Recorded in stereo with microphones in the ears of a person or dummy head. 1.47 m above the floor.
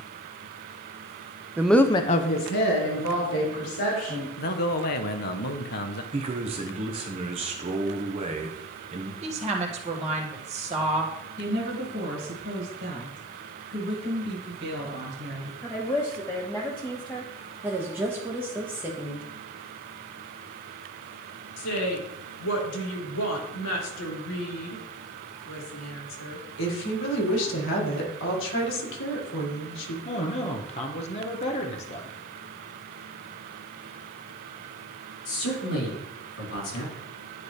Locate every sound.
1.6 s a woman speaking: 10° right (ahead or behind), 0.6 m; by 4.3 s 85° left, 2.5 m
4.4 s a man speaking: 50° left (ahead or behind), 0.6 m
6.1 s a man speaking: 30° right (ahead or behind), 1.0 m
9.2 s a woman speaking: 40° right (ahead or behind), 1.6 m
11.4 s a woman speaking: 65° right (ahead or behind), 2 m
15.6 s a woman speaking: 10° left (ahead or behind), 1.3 m
17.6 s a woman speaking: 10° right (ahead or behind), 1.4 m
21.6 s a woman speaking: 75° left (ahead or behind), 1.8 m
26.6 s a woman speaking: 70° left (ahead or behind), 1.7 m
30.1 s a man speaking: 35° left (ahead or behind), 0.8 m
35.2 s a man speaking: 60° left (ahead or behind), 3.5 m